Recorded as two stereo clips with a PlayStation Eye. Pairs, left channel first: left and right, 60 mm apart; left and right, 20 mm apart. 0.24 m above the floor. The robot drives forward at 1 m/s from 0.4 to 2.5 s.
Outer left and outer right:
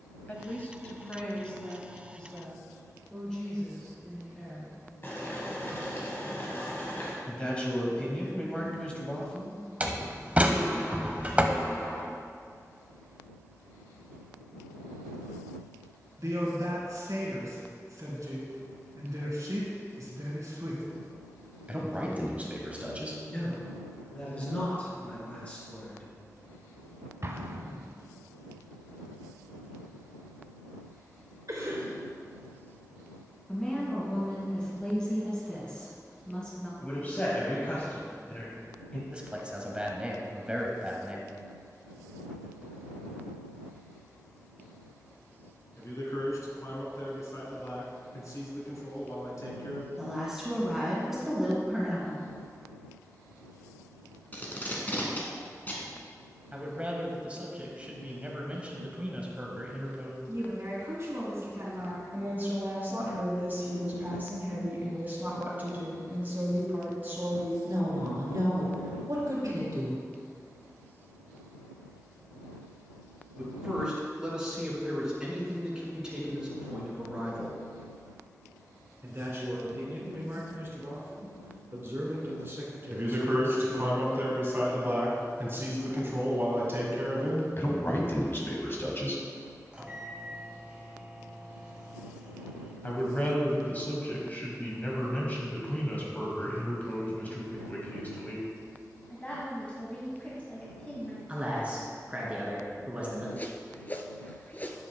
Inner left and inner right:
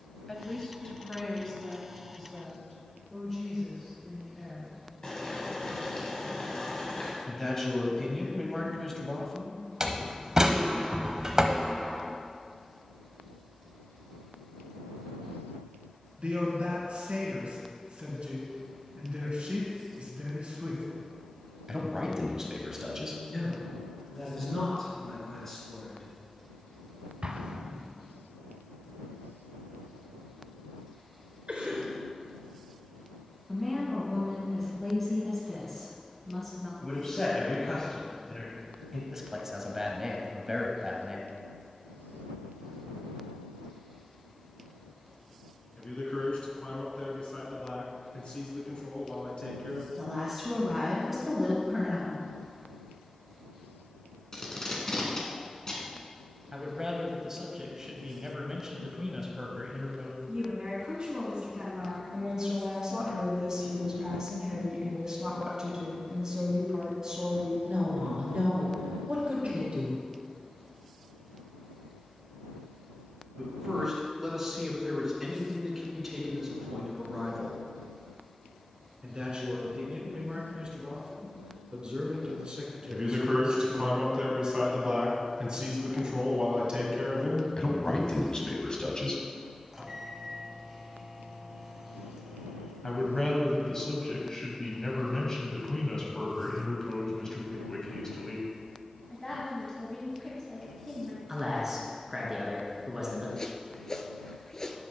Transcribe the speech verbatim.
At least to pray is left is best, O Jesus in the air. If that's your opinion, remarked Mister Boffin. They are bad sailors, said Jake, and their ship is very swift. I don't write the newspapers, Duchess. No, that is not my last word. A man or woman as lazy as this must not... would upset every customer. This place has a bad name, a very bad name. Have you the courage to climb up there beside the black and seize the control while I take care of it? The last to arrive was the little Colonel. I would rather that the subject should be never mentioned between us, Parker interposed. You were very punctual, Mister Dunbar. And when Sir Lancelot heard this, he was passing heavy and wished not what to do, and so departed sorely. No, Mom, no. What good can it do? But first, let us see if there is anything that can be taken as a point of arrival. And that's your opinion, remarked Mister Boffin, observant of the secretary. Have you the courage to climb up there beside the black and seize the control while I take care of it? I don't write the newspapers, Duchess. I would rather that the subject should be never mentioned between us, Parker interposed Mister Pickwick hastily. At that moment, the ring pricked like a pin. Alas, cried the other, who wasn't listening.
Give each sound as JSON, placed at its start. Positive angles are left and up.
{"t": 0.3, "sound": "a woman speaking", "side_deg": 25, "distance_m": 1.0}
{"t": 5.0, "sound": "boiling", "side_deg": 35, "distance_m": 1.8}
{"t": 7.3, "sound": "a man speaking", "side_deg": 20, "distance_m": 1.3}
{"t": 9.8, "sound": "a door slam", "side_deg": -25, "distance_m": 0.8}
{"t": 16.2, "sound": "a man speaking", "side_deg": -60, "distance_m": 2.5}
{"t": 21.7, "sound": "a man speaking", "side_deg": -25, "distance_m": 1.4}
{"t": 23.3, "sound": "a man speaking", "side_deg": 20, "distance_m": 3.0}
{"t": 27.2, "sound": "an explosion", "side_deg": -50, "distance_m": 0.6}
{"t": 31.5, "sound": "a cough", "side_deg": -70, "distance_m": 3.0}
{"t": 33.5, "sound": "a woman speaking", "side_deg": 10, "distance_m": 2.5}
{"t": 36.8, "sound": "a man speaking", "side_deg": 25, "distance_m": 1.5}
{"t": 39.1, "sound": "a man speaking", "side_deg": -20, "distance_m": 1.0}
{"t": 45.8, "sound": "a man speaking", "side_deg": 60, "distance_m": 2.0}
{"t": 50.0, "sound": "a woman speaking", "side_deg": -10, "distance_m": 2.0}
{"t": 54.3, "sound": "tape being pulled", "side_deg": 25, "distance_m": 1.4}
{"t": 56.5, "sound": "a man speaking", "side_deg": -20, "distance_m": 1.0}
{"t": 60.3, "sound": "a woman speaking", "side_deg": -45, "distance_m": 3.0}
{"t": 62.1, "sound": "a woman speaking", "side_deg": -30, "distance_m": 1.9}
{"t": 67.7, "sound": "a woman speaking", "side_deg": -70, "distance_m": 3.0}
{"t": 73.4, "sound": "a man speaking", "side_deg": -10, "distance_m": 3.0}
{"t": 79.0, "sound": "a man speaking", "side_deg": -45, "distance_m": 2.5}
{"t": 82.9, "sound": "a man speaking", "side_deg": -40, "distance_m": 1.7}
{"t": 87.6, "sound": "a man speaking", "side_deg": 40, "distance_m": 1.4}
{"t": 89.7, "sound": "a microwave", "side_deg": -20, "distance_m": 1.4}
{"t": 92.8, "sound": "a man speaking", "side_deg": 30, "distance_m": 1.5}
{"t": 99.1, "sound": "a woman speaking", "side_deg": 25, "distance_m": 1.2}
{"t": 101.3, "sound": "a man speaking", "side_deg": -20, "distance_m": 2.5}
{"t": 103.4, "sound": "a whoosh", "side_deg": 30, "distance_m": 0.6}